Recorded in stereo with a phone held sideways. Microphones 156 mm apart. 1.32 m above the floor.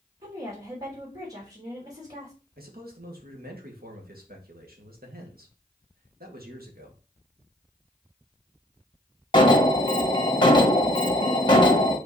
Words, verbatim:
Henrietta had been to a bridge afternoon at Missus Gas... I suppose the most rudimentary form of his speculation was the hens. That was years ago.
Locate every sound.
0.2 s a woman speaking: 35° right (ahead or behind), 2.5 m
2.6 s a man speaking: 75° right (ahead or behind), 1.7 m
9.3 s an alarm: 30° left (ahead or behind), 1.4 m